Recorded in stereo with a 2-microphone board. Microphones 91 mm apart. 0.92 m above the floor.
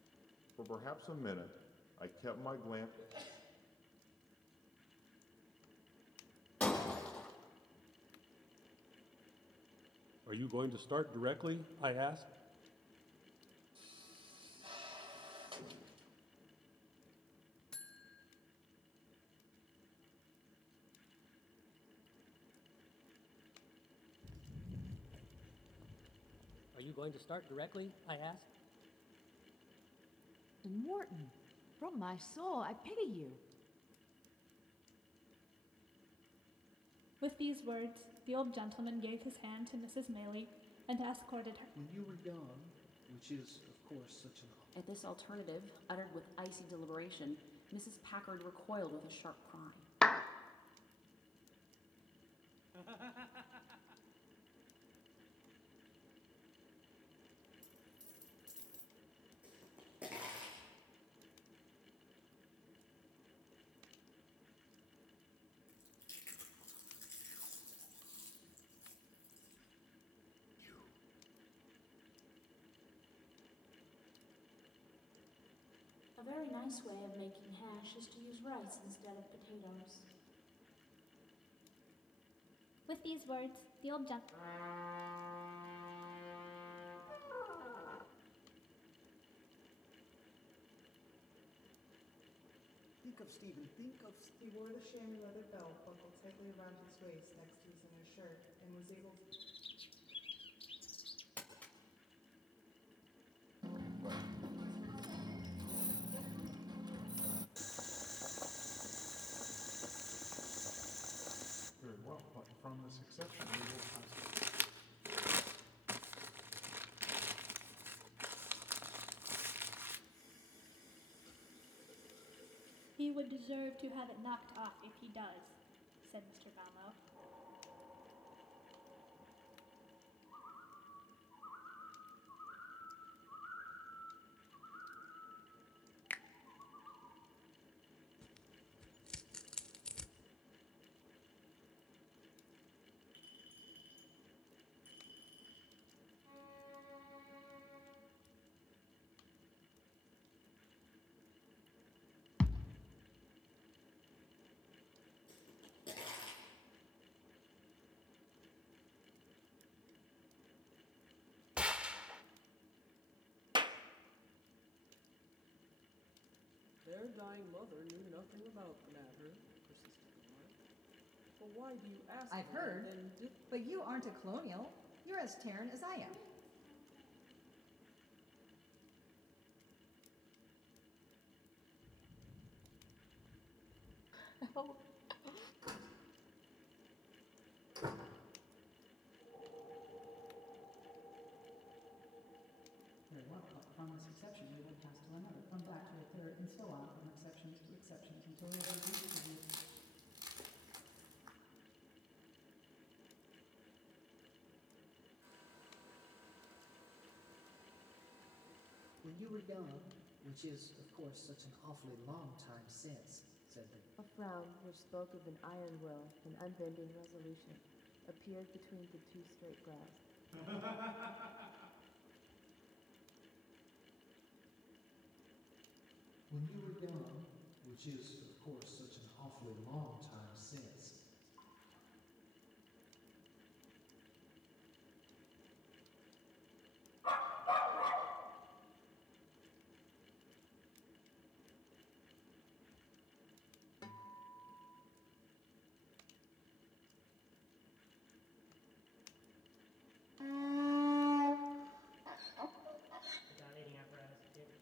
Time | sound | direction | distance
0.6 | a man speaking | 40° left (ahead or behind) | 1.1 m
3.0 | a sneeze | 50° right (ahead or behind) | 4.5 m
6.6 | breaking glass | 15° left (ahead or behind) | 4.5 m
10.3 | a man speaking | 55° right (ahead or behind) | 0.7 m
13.8 | a pop | 75° right (ahead or behind) | 2.5 m
17.7 | a buzzer | 5° left (ahead or behind) | 0.9 m
24.2 | footsteps | 40° right (ahead or behind) | 1.3 m
26.7 | a man speaking | 55° left (ahead or behind) | 0.6 m
30.6 | a woman speaking | 10° left (ahead or behind) | 0.6 m
37.2 | a woman speaking | 65° right (ahead or behind) | 1.3 m
41.8 | a man speaking | 5° right (ahead or behind) | 1.3 m
44.8 | a woman speaking | 55° left (ahead or behind) | 1.3 m
50.0 | a clap | 10° left (ahead or behind) | 0.8 m
52.7 | laughter | 25° right (ahead or behind) | 1.6 m
57.6 | a dropped coin | 50° right (ahead or behind) | 1.8 m
59.4 | a pop | 15° right (ahead or behind) | 8 m
65.7 | chewing | 30° left (ahead or behind) | 4 m
70.6 | whispering | 30° left (ahead or behind) | 1.1 m
76.2 | a woman speaking | 55° left (ahead or behind) | 3 m
82.9 | a woman speaking | 60° left (ahead or behind) | 1.3 m
84.3 | a trumpet | 15° left (ahead or behind) | 9.5 m
87.1 | a squeak | 30° left (ahead or behind) | 0.8 m
93.0 | a man speaking | 35° left (ahead or behind) | 1.4 m
94.4 | a woman speaking | 65° left (ahead or behind) | 3 m
99.3 | a bird | 75° left (ahead or behind) | 0.7 m
101.4 | crumpling | 15° left (ahead or behind) | 3 m
103.6 | a dropped coin | 45° right (ahead or behind) | 0.5 m
107.6 | boiling | centre (ahead or behind) | 0.7 m
111.8 | a man speaking | 25° left (ahead or behind) | 4.5 m
113.2 | crumpling | 25° right (ahead or behind) | 0.6 m
120.1 | a running tap | 45° left (ahead or behind) | 8.5 m
123.0 | a woman speaking | 75° right (ahead or behind) | 1.3 m
127.0 | a whoosh | 20° right (ahead or behind) | 2.5 m
130.3 | a bird | 25° left (ahead or behind) | 3.5 m
136.1 | a finger snap | 20° left (ahead or behind) | 0.5 m
138.2 | tearing paper | 10° left (ahead or behind) | 0.6 m
143.1 | a clink | 20° right (ahead or behind) | 6.5 m
146.2 | a violin | 40° right (ahead or behind) | 9 m
152.4 | a thud | 15° left (ahead or behind) | 1.1 m
155.3 | a pop | 60° left (ahead or behind) | 6.5 m
161.6 | a gunshot | 10° right (ahead or behind) | 0.8 m
163.6 | a clap | 55° right (ahead or behind) | 0.7 m
166.8 | a woman speaking | 40° right (ahead or behind) | 1.6 m
172.3 | a woman speaking | 40° right (ahead or behind) | 1.3 m
176.1 | a child speaking | 10° left (ahead or behind) | 8 m
181.8 | footsteps | 30° right (ahead or behind) | 2.5 m
184.1 | laughter | 45° left (ahead or behind) | 0.8 m
185.6 | a door slam | 50° right (ahead or behind) | 2.5 m
189.2 | a whoosh | 80° left | 6.5 m
193.1 | a man speaking | 75° left (ahead or behind) | 7.5 m
198.4 | a crack | 45° right (ahead or behind) | 2.5 m
205.2 | a hair dryer | 30° right (ahead or behind) | 10 m
209.0 | a man speaking | 45° right (ahead or behind) | 2.5 m
214.0 | a woman speaking | 35° left (ahead or behind) | 1.0 m
220.3 | laughter | 35° right (ahead or behind) | 9.5 m
226.3 | a man speaking | 65° left (ahead or behind) | 6 m
231.4 | a splash | 30° left (ahead or behind) | 10 m
237.0 | a dog barking | 60° left (ahead or behind) | 4.5 m
243.8 | a guitar | 45° left (ahead or behind) | 1.5 m
250.2 | a shout | 40° right (ahead or behind) | 2.5 m
253.3 | a man speaking | 20° left (ahead or behind) | 3 m